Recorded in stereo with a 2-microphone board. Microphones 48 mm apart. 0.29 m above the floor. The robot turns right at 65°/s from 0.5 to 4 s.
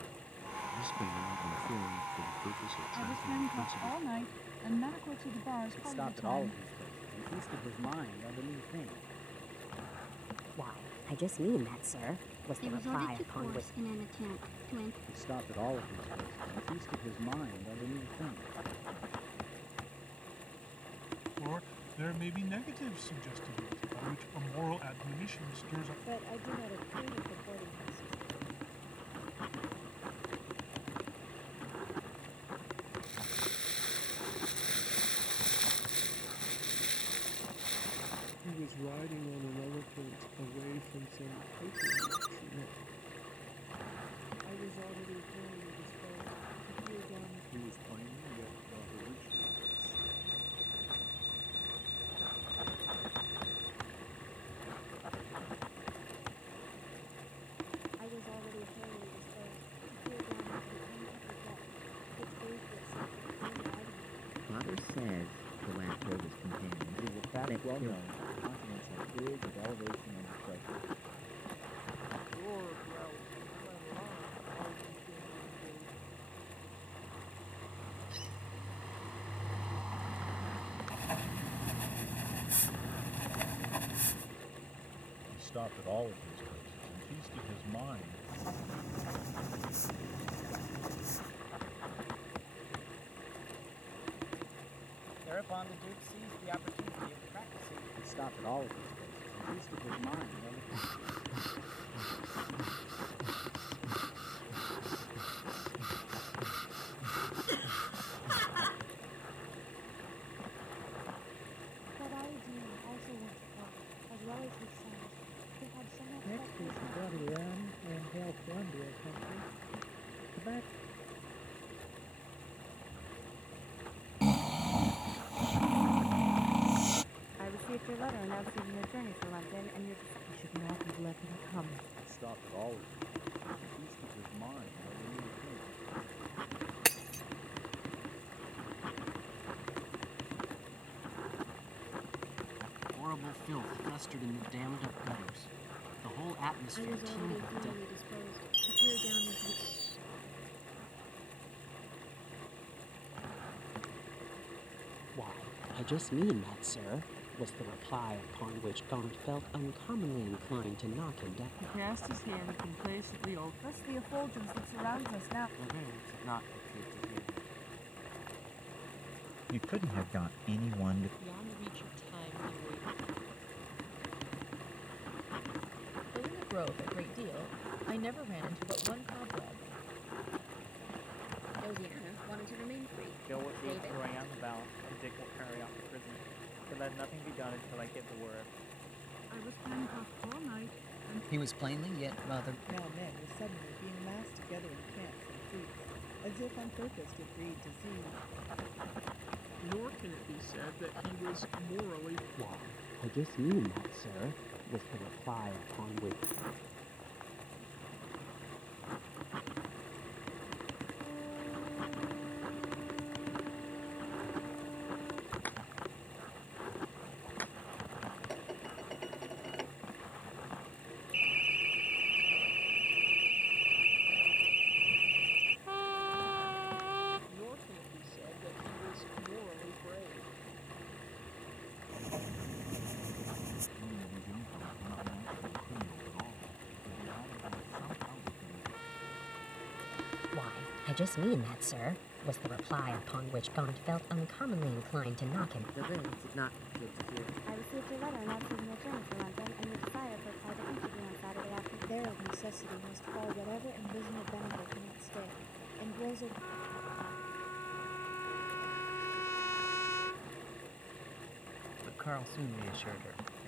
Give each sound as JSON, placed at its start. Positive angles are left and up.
{"t": 0.7, "sound": "a man speaking", "azimuth_deg": -160}
{"t": 2.9, "sound": "a woman speaking", "azimuth_deg": -50}
{"t": 5.8, "sound": "a man speaking", "side_deg": 0}
{"t": 10.6, "sound": "a woman speaking", "side_deg": -10}
{"t": 12.6, "sound": "a woman speaking", "side_deg": -20}
{"t": 15.1, "sound": "a man speaking", "side_deg": -5}
{"t": 21.4, "sound": "a man speaking", "side_deg": 20}
{"t": 26.1, "sound": "a woman speaking", "side_deg": 60}
{"t": 33.0, "sound": "crumpling", "side_deg": 15}
{"t": 38.4, "sound": "a woman speaking", "side_deg": 70}
{"t": 41.7, "sound": "a ringtone", "side_deg": 5}
{"t": 44.5, "sound": "a woman speaking", "side_deg": -65}
{"t": 47.5, "sound": "a man speaking", "side_deg": -50}
{"t": 49.3, "sound": "a fire alarm", "side_deg": 55}
{"t": 58.0, "sound": "a woman speaking", "side_deg": -45}
{"t": 64.5, "sound": "a man speaking", "side_deg": -30}
{"t": 67.0, "sound": "a man speaking", "side_deg": 45}
{"t": 72.3, "sound": "a woman speaking", "side_deg": 10}
{"t": 76.0, "sound": "a bird", "side_deg": -25}
{"t": 80.9, "sound": "writing", "side_deg": 40}
{"t": 85.3, "sound": "a man speaking", "side_deg": -25}
{"t": 88.3, "sound": "writing", "side_deg": 70}
{"t": 95.2, "sound": "a man speaking", "side_deg": 30}
{"t": 98.0, "sound": "a man speaking", "side_deg": 60}
{"t": 100.7, "sound": "breathing", "side_deg": 5}
{"t": 107.5, "sound": "laughter", "side_deg": 55}
{"t": 112.0, "sound": "a woman speaking", "side_deg": -70}
{"t": 116.2, "sound": "a man speaking", "side_deg": 70}
{"t": 124.2, "sound": "snoring", "side_deg": -5}
{"t": 127.4, "sound": "a woman speaking", "side_deg": 25}
{"t": 130.3, "sound": "a woman speaking", "side_deg": 25}
{"t": 132.0, "sound": "a man speaking", "side_deg": -55}
{"t": 136.8, "sound": "breaking glass", "side_deg": 5}
{"t": 143.0, "sound": "a man speaking", "side_deg": -10}
{"t": 146.8, "sound": "a woman speaking", "side_deg": 30}
{"t": 148.5, "sound": "a chime", "side_deg": 20}
{"t": 155.2, "sound": "a woman speaking", "side_deg": 10}
{"t": 161.6, "sound": "a woman speaking", "side_deg": -60}
{"t": 163.6, "sound": "a woman speaking", "side_deg": 50}
{"t": 165.6, "sound": "a man speaking", "side_deg": 60}
{"t": 169.5, "sound": "a man speaking", "side_deg": 20}
{"t": 171.2, "sound": "a woman speaking", "side_deg": 20}
{"t": 176.1, "sound": "a woman speaking", "side_deg": -15}
{"t": 178.7, "sound": "crumpling", "side_deg": 15}
{"t": 181.6, "sound": "a woman speaking", "side_deg": -30}
{"t": 183.3, "sound": "a man speaking", "side_deg": 30}
{"t": 189.3, "sound": "a woman speaking", "side_deg": -45}
{"t": 191.3, "sound": "a man speaking", "side_deg": 0}
{"t": 192.7, "sound": "a woman speaking", "side_deg": 60}
{"t": 199.6, "sound": "a woman speaking", "side_deg": 25}
{"t": 202.4, "sound": "a woman speaking", "side_deg": 25}
{"t": 206.2, "sound": "a dropped coin", "side_deg": 45}
{"t": 211.0, "sound": "a flute", "side_deg": 70}
{"t": 215.3, "sound": "a crack", "side_deg": 40}
{"t": 218.3, "sound": "dishes clattering", "side_deg": 0}
{"t": 221.1, "sound": "an alarm", "side_deg": -25}
{"t": 225.7, "sound": "a trumpet", "side_deg": -45}
{"t": 227.3, "sound": "a woman speaking", "side_deg": -20}
{"t": 231.9, "sound": "writing", "side_deg": -75}
{"t": 233.8, "sound": "a man speaking", "side_deg": 60}
{"t": 238.7, "sound": "a trumpet", "side_deg": 5}
{"t": 240.3, "sound": "a woman speaking", "side_deg": 10}
{"t": 245.8, "sound": "a man speaking", "side_deg": 65}
{"t": 247.5, "sound": "a woman speaking", "side_deg": -25}
{"t": 251.9, "sound": "a woman speaking", "side_deg": 65}
{"t": 256.4, "sound": "a trumpet", "side_deg": 75}
{"t": 261.9, "sound": "a man speaking", "side_deg": 30}